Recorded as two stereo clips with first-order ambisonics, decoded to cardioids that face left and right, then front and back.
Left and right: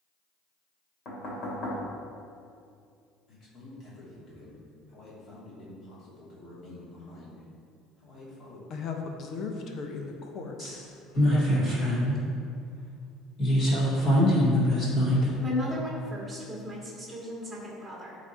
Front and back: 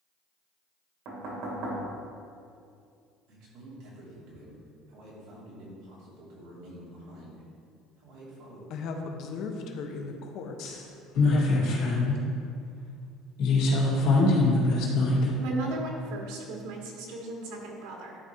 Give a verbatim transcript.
I explained everything to him, how I had found it impossible to remain behind, how I had followed I have observed her in the courts. My fair friend, ye shall find him the best knight. My mother went first with my sisters and second brother.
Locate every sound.
1.1 s knocking: 145° left, 2.5 m
3.3 s a man speaking: 150° left, 3 m
8.7 s a woman speaking: 35° left, 0.9 m
10.6 s a woman speaking: 25° left, 3 m
15.4 s a woman speaking: 170° right, 1.8 m